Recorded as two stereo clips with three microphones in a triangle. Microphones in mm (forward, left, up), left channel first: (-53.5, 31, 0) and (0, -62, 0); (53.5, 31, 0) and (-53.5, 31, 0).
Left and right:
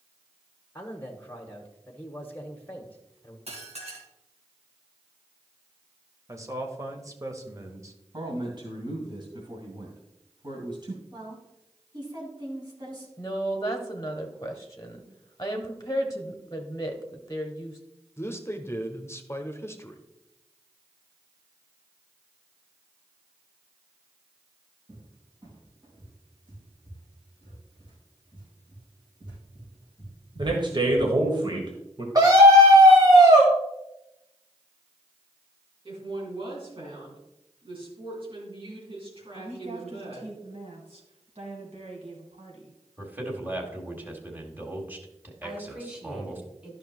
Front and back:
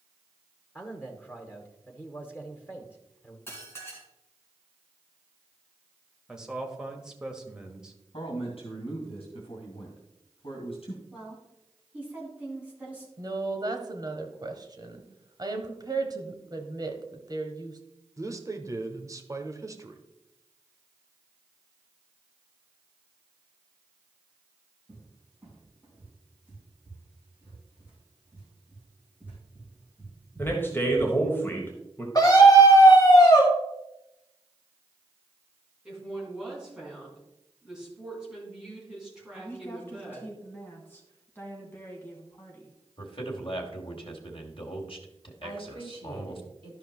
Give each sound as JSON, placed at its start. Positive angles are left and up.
{"t": 0.8, "sound": "a man speaking", "azimuth_deg": 60, "distance_m": 1.0}
{"t": 3.5, "sound": "dishes clattering", "azimuth_deg": -65, "distance_m": 2.0}
{"t": 6.3, "sound": "a man speaking", "azimuth_deg": -100, "distance_m": 1.3}
{"t": 8.1, "sound": "a man speaking", "azimuth_deg": -20, "distance_m": 2.0}
{"t": 11.1, "sound": "a woman speaking", "azimuth_deg": -105, "distance_m": 3.5}
{"t": 13.2, "sound": "a woman speaking", "azimuth_deg": 155, "distance_m": 1.1}
{"t": 18.2, "sound": "a man speaking", "azimuth_deg": 160, "distance_m": 0.9}
{"t": 24.9, "sound": "a cupboard door", "azimuth_deg": -110, "distance_m": 5.0}
{"t": 30.4, "sound": "a man speaking", "azimuth_deg": -60, "distance_m": 1.3}
{"t": 32.1, "sound": "a scream", "azimuth_deg": -30, "distance_m": 1.5}
{"t": 35.9, "sound": "a woman speaking", "azimuth_deg": -100, "distance_m": 4.0}
{"t": 39.3, "sound": "a woman speaking", "azimuth_deg": -70, "distance_m": 2.5}
{"t": 43.0, "sound": "a man speaking", "azimuth_deg": 5, "distance_m": 1.5}
{"t": 45.4, "sound": "a woman speaking", "azimuth_deg": -145, "distance_m": 2.5}